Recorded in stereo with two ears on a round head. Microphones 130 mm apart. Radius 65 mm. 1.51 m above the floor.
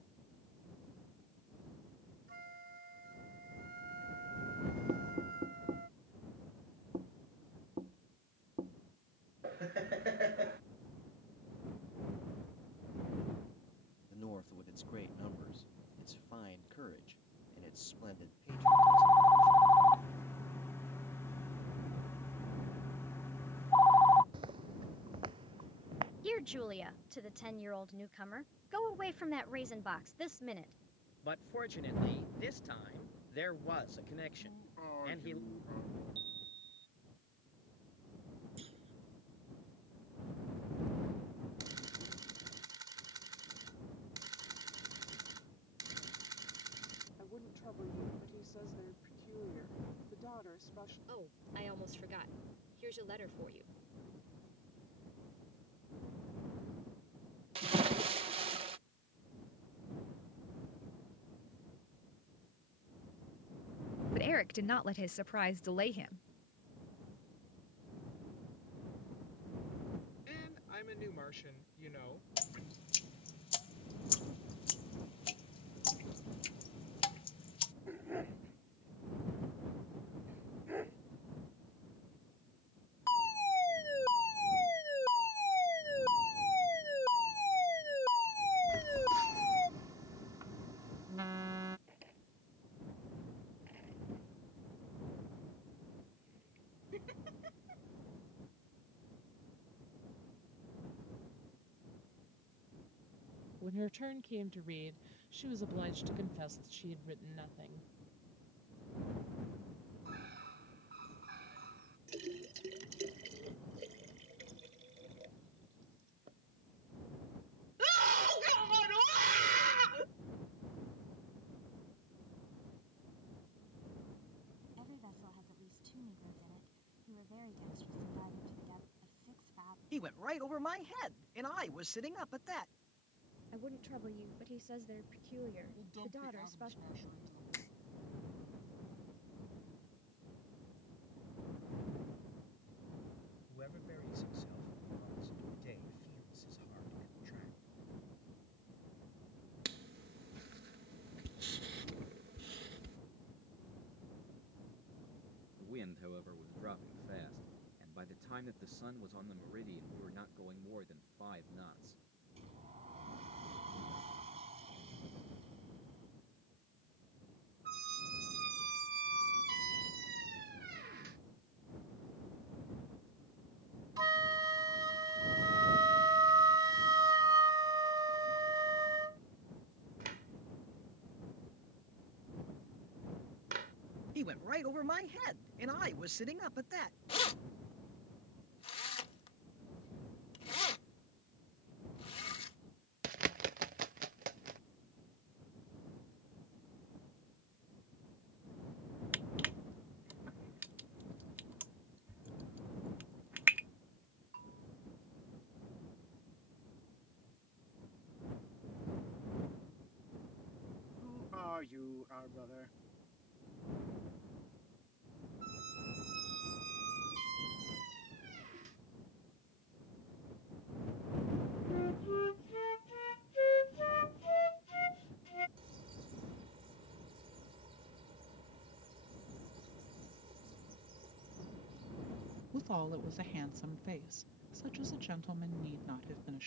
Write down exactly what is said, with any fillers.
The North, with its great numbers, its fine courage, and its splendid patriotism. Here, Julia, to the ten-year-old newcomer. Go away from that raisin box this minute. But fortunately, this time, there was a connection. And he... I wouldn't trouble you, but he says they're peculiar. The daughter especially. Oh, I almost forgot. Here's a letter for you. But Eric did not let his surprise delay him. And I'm a new Martian, you know. When her turn came to read, she was obliged to confess that she had written nothing. Every vessel has at least two Negroes in it, who were very dexterous in diving to the depth of six fathoms. He went right over my head, and I was sitting up at that. I wouldn't trouble you, but he says they're peculiar. We'll the daughter especially. Whoever buries himself in the forest today feels his heart contract. The wind, however, was dropping fast, and by the time that the sun was on the meridian, we were not going more than five knots. He went right over my head, and I was sitting up at that. Who are you, our brother? Withal, it was a handsome face, such as a gentleman need not have been ashamed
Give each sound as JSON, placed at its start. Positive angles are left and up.
{"t": 2.3, "sound": "a flute", "side_deg": -70}
{"t": 4.9, "sound": "knocking", "side_deg": -45}
{"t": 9.4, "sound": "laughter", "side_deg": -70}
{"t": 14.1, "sound": "a man speaking", "side_deg": 40}
{"t": 18.5, "sound": "a phone ringing", "side_deg": 15}
{"t": 24.3, "sound": "footsteps", "side_deg": -35}
{"t": 26.2, "sound": "a woman speaking", "side_deg": -5}
{"t": 31.2, "sound": "a man speaking", "side_deg": 80}
{"t": 34.4, "sound": "a man speaking", "side_deg": 80}
{"t": 36.1, "sound": "a chime", "side_deg": -80}
{"t": 38.6, "sound": "a clunk", "side_deg": -40}
{"t": 41.6, "sound": "a camera shutter", "side_deg": -30}
{"t": 47.2, "sound": "a woman speaking", "side_deg": 25}
{"t": 51.1, "sound": "a woman speaking", "side_deg": -55}
{"t": 57.5, "sound": "a splash", "side_deg": -40}
{"t": 64.2, "sound": "a woman speaking", "side_deg": 65}
{"t": 70.3, "sound": "a woman speaking", "side_deg": 75}
{"t": 72.4, "sound": "dripping", "side_deg": 40}
{"t": 77.9, "sound": "a dog barking", "side_deg": -15}
{"t": 83.1, "sound": "a fire alarm", "side_deg": 20}
{"t": 88.7, "sound": "a phone buzzing", "side_deg": -25}
{"t": 91.9, "sound": "a drawer", "side_deg": -15}
{"t": 96.9, "sound": "a giggle", "side_deg": -70}
{"t": 103.6, "sound": "a woman speaking", "side_deg": -50}
{"t": 110.0, "sound": "a bird", "side_deg": -70}
{"t": 112.1, "sound": "a splash", "side_deg": -50}
{"t": 117.8, "sound": "a scream", "side_deg": -65}
{"t": 124.8, "sound": "a woman speaking", "side_deg": -35}
{"t": 129.9, "sound": "a man speaking", "side_deg": -5}
{"t": 133.5, "sound": "a woman speaking", "side_deg": -55}
{"t": 135.7, "sound": "a woman speaking", "side_deg": -50}
{"t": 137.5, "sound": "a finger snap", "side_deg": 20}
{"t": 143.5, "sound": "a man speaking", "side_deg": 75}
{"t": 149.7, "sound": "writing", "side_deg": -75}
{"t": 155.6, "sound": "a man speaking", "side_deg": -80}
{"t": 162.4, "sound": "a sliding door", "side_deg": -40}
{"t": 167.7, "sound": "a squeak", "side_deg": -70}
{"t": 174.0, "sound": "a flute", "side_deg": -25}
{"t": 180.0, "sound": "a clap", "side_deg": -70}
{"t": 184.2, "sound": "a man speaking", "side_deg": -70}
{"t": 187.1, "sound": "keys jangling", "side_deg": 40}
{"t": 193.0, "sound": "a bird", "side_deg": -65}
{"t": 199.1, "sound": "crushing", "side_deg": -15}
{"t": 204.3, "sound": "a bell", "side_deg": -75}
{"t": 211.0, "sound": "a man speaking", "side_deg": -5}
{"t": 215.4, "sound": "a squeak", "side_deg": -50}
{"t": 221.7, "sound": "a flute", "side_deg": 45}
{"t": 225.6, "sound": "a bird", "side_deg": -40}
{"t": 232.5, "sound": "a woman speaking", "side_deg": -65}